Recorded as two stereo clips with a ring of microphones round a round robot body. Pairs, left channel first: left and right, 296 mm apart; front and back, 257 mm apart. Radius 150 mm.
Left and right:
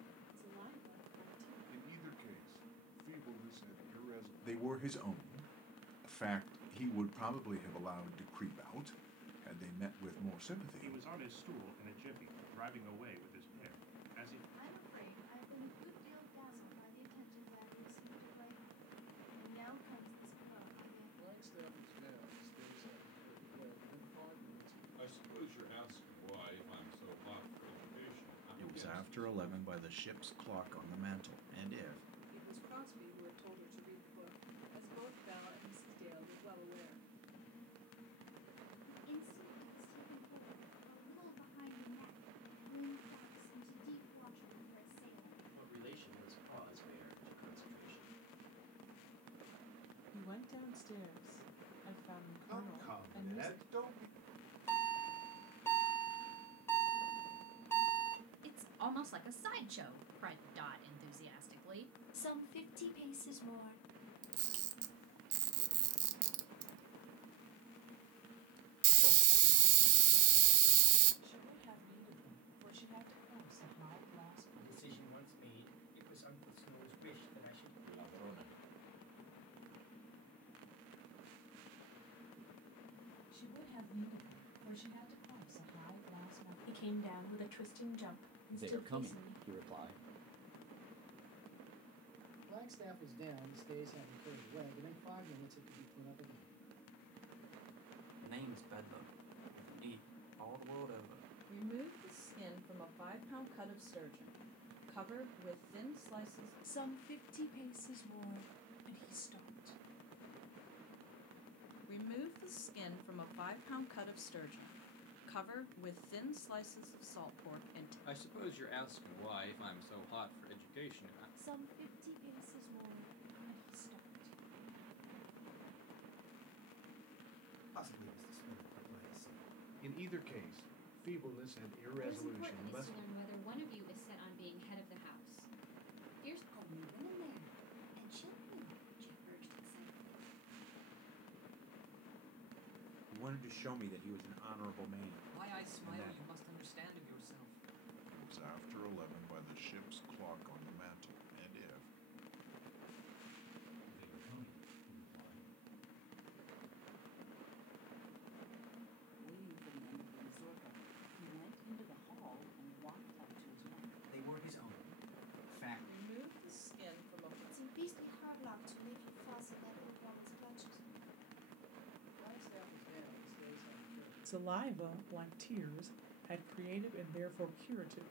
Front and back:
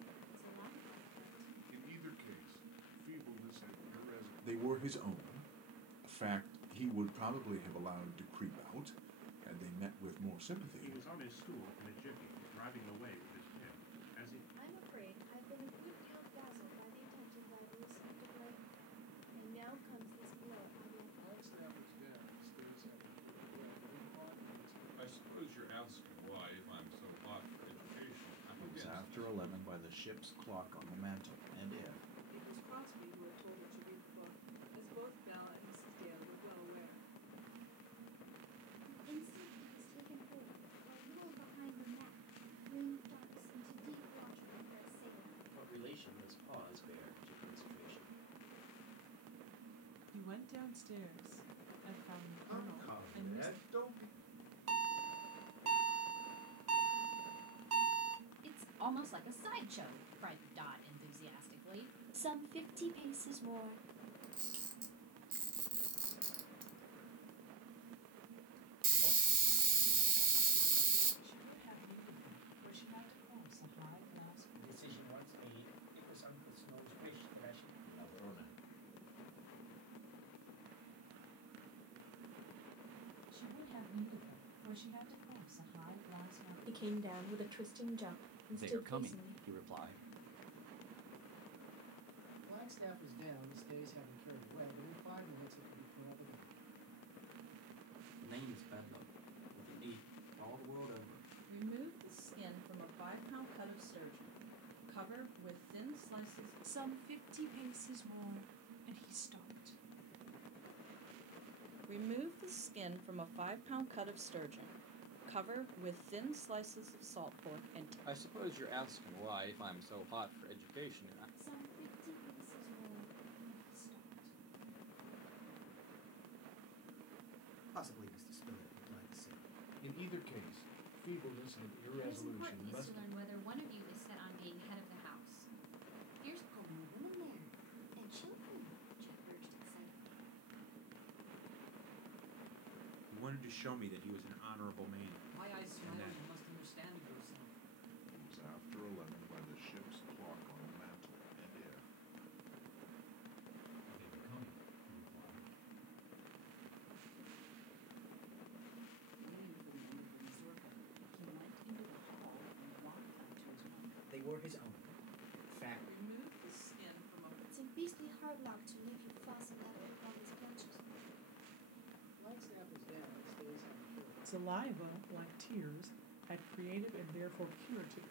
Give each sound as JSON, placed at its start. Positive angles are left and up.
{"t": 0.4, "sound": "a woman speaking", "azimuth_deg": -160, "distance_m": 2.0}
{"t": 1.7, "sound": "a man speaking", "azimuth_deg": -165, "distance_m": 0.8}
{"t": 4.4, "sound": "a man speaking", "azimuth_deg": 175, "distance_m": 0.6}
{"t": 10.8, "sound": "a man speaking", "azimuth_deg": -55, "distance_m": 1.4}
{"t": 14.6, "sound": "a woman speaking", "azimuth_deg": 120, "distance_m": 2.5}
{"t": 21.2, "sound": "a man speaking", "azimuth_deg": -140, "distance_m": 1.3}
{"t": 25.0, "sound": "a man speaking", "azimuth_deg": 155, "distance_m": 2.5}
{"t": 28.6, "sound": "a man speaking", "azimuth_deg": -110, "distance_m": 0.5}
{"t": 32.3, "sound": "a woman speaking", "azimuth_deg": -150, "distance_m": 2.5}
{"t": 38.9, "sound": "a woman speaking", "azimuth_deg": 135, "distance_m": 1.0}
{"t": 45.5, "sound": "a man speaking", "azimuth_deg": 125, "distance_m": 3.0}
{"t": 50.1, "sound": "a woman speaking", "azimuth_deg": 165, "distance_m": 1.3}
{"t": 52.5, "sound": "a man speaking", "azimuth_deg": -145, "distance_m": 2.5}
{"t": 54.2, "sound": "a bell", "azimuth_deg": 170, "distance_m": 1.4}
{"t": 58.4, "sound": "a woman speaking", "azimuth_deg": -120, "distance_m": 1.0}
{"t": 62.1, "sound": "a woman speaking", "azimuth_deg": 115, "distance_m": 1.1}
{"t": 64.2, "sound": "a camera shutter", "azimuth_deg": -125, "distance_m": 0.6}
{"t": 71.2, "sound": "a woman speaking", "azimuth_deg": -160, "distance_m": 2.5}
{"t": 74.6, "sound": "a man speaking", "azimuth_deg": 140, "distance_m": 4.0}
{"t": 77.8, "sound": "a man speaking", "azimuth_deg": -50, "distance_m": 1.1}
{"t": 83.3, "sound": "a woman speaking", "azimuth_deg": 110, "distance_m": 3.0}
{"t": 86.7, "sound": "a woman speaking", "azimuth_deg": 105, "distance_m": 1.3}
{"t": 88.5, "sound": "a man speaking", "azimuth_deg": -165, "distance_m": 0.5}
{"t": 92.5, "sound": "a man speaking", "azimuth_deg": -165, "distance_m": 2.0}
{"t": 98.2, "sound": "a man speaking", "azimuth_deg": -125, "distance_m": 1.5}
{"t": 101.5, "sound": "a woman speaking", "azimuth_deg": -170, "distance_m": 1.1}
{"t": 106.6, "sound": "a woman speaking", "azimuth_deg": 155, "distance_m": 1.2}
{"t": 111.9, "sound": "a woman speaking", "azimuth_deg": 120, "distance_m": 0.7}
{"t": 118.0, "sound": "a man speaking", "azimuth_deg": 110, "distance_m": 0.7}
{"t": 121.4, "sound": "a woman speaking", "azimuth_deg": -100, "distance_m": 0.6}
{"t": 127.7, "sound": "a man speaking", "azimuth_deg": 90, "distance_m": 1.8}
{"t": 129.8, "sound": "a man speaking", "azimuth_deg": -10, "distance_m": 0.7}
{"t": 132.0, "sound": "a woman speaking", "azimuth_deg": 150, "distance_m": 1.5}
{"t": 136.5, "sound": "a woman speaking", "azimuth_deg": -150, "distance_m": 2.5}
{"t": 143.1, "sound": "a man speaking", "azimuth_deg": -170, "distance_m": 0.6}
{"t": 145.3, "sound": "a man speaking", "azimuth_deg": -130, "distance_m": 1.5}
{"t": 148.1, "sound": "a man speaking", "azimuth_deg": -90, "distance_m": 0.6}
{"t": 153.9, "sound": "a man speaking", "azimuth_deg": 145, "distance_m": 4.0}
{"t": 159.2, "sound": "a woman speaking", "azimuth_deg": 170, "distance_m": 1.2}
{"t": 164.1, "sound": "a man speaking", "azimuth_deg": 125, "distance_m": 3.5}
{"t": 165.9, "sound": "a woman speaking", "azimuth_deg": -140, "distance_m": 2.0}
{"t": 167.4, "sound": "a woman speaking", "azimuth_deg": 125, "distance_m": 1.8}
{"t": 172.2, "sound": "a man speaking", "azimuth_deg": 120, "distance_m": 1.7}
{"t": 174.2, "sound": "a woman speaking", "azimuth_deg": -140, "distance_m": 0.7}